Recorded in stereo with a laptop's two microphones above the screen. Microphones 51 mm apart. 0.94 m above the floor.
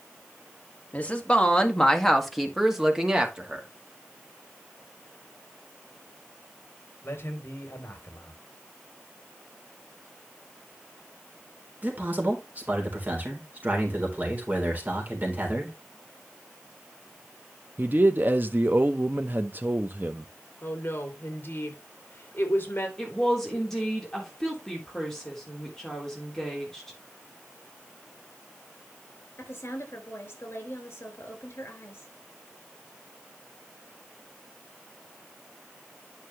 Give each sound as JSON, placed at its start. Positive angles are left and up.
{"t": 0.9, "sound": "a woman speaking", "side_deg": 30, "distance_m": 1.8}
{"t": 7.0, "sound": "a man speaking", "side_deg": 50, "distance_m": 3.0}
{"t": 11.8, "sound": "a man speaking", "side_deg": -35, "distance_m": 3.5}
{"t": 17.8, "sound": "a man speaking", "side_deg": -45, "distance_m": 0.7}
{"t": 20.6, "sound": "a woman speaking", "side_deg": 45, "distance_m": 3.0}
{"t": 23.0, "sound": "a woman speaking", "side_deg": 10, "distance_m": 3.5}
{"t": 29.4, "sound": "a woman speaking", "side_deg": 60, "distance_m": 4.5}